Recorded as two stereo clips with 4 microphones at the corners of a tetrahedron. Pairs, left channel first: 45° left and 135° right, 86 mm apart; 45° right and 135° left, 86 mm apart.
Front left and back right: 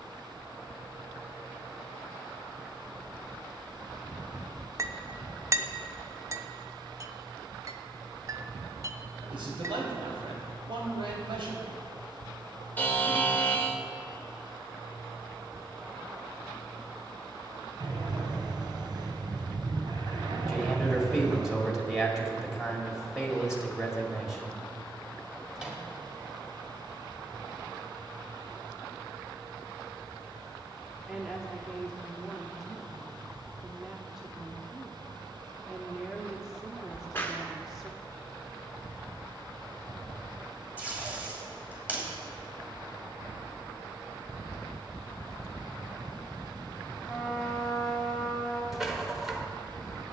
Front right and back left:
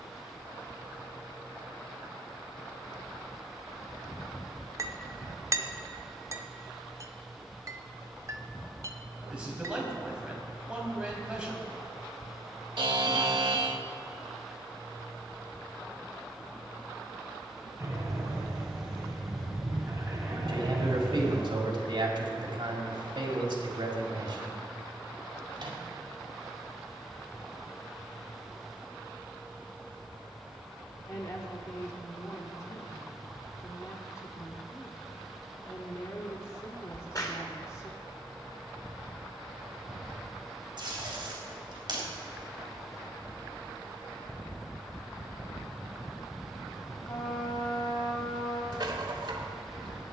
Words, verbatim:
This is delightful, my friend. One grand pleasure. She handed her feelings over to the actress with a kind of fatalistic resignation. And as I gazed on more intently, it never took me heed, and the myriad symbols together circled.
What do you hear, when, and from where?
4.8 s a clink: straight behind, 0.6 m
9.2 s a man speaking: 145° right, 3 m
12.8 s a buzzer: 115° left, 0.9 m
17.8 s breathing: 170° right, 2 m
20.5 s a man speaking: 140° left, 2 m
25.6 s a microwave: 145° left, 2.5 m
31.1 s a woman speaking: 50° right, 0.9 m
36.9 s a crack: 15° right, 1.4 m
40.8 s tape being pulled: 155° left, 3 m
47.1 s a trumpet: 45° right, 2.5 m
48.7 s a rattle: 140° left, 1.4 m